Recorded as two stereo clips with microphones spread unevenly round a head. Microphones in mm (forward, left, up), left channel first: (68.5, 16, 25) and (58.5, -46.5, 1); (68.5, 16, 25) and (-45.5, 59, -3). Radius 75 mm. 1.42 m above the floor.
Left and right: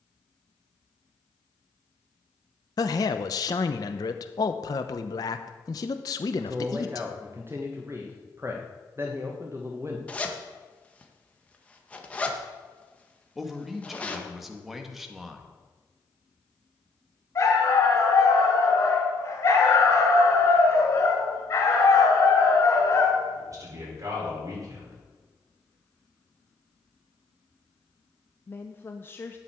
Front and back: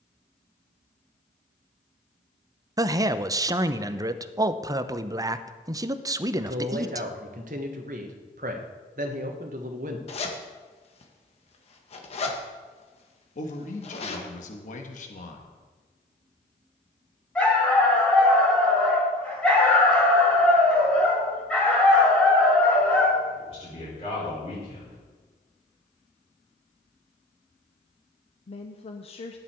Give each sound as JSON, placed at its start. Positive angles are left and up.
{"t": 2.8, "sound": "a man speaking", "azimuth_deg": 95, "distance_m": 0.7}
{"t": 6.4, "sound": "a man speaking", "azimuth_deg": -170, "distance_m": 1.3}
{"t": 10.1, "sound": "a zipper", "azimuth_deg": 10, "distance_m": 1.6}
{"t": 13.3, "sound": "a man speaking", "azimuth_deg": -10, "distance_m": 1.9}
{"t": 17.4, "sound": "a dog barking", "azimuth_deg": 55, "distance_m": 3.5}
{"t": 23.4, "sound": "a man speaking", "azimuth_deg": -75, "distance_m": 5.5}
{"t": 28.5, "sound": "a woman speaking", "azimuth_deg": 20, "distance_m": 0.8}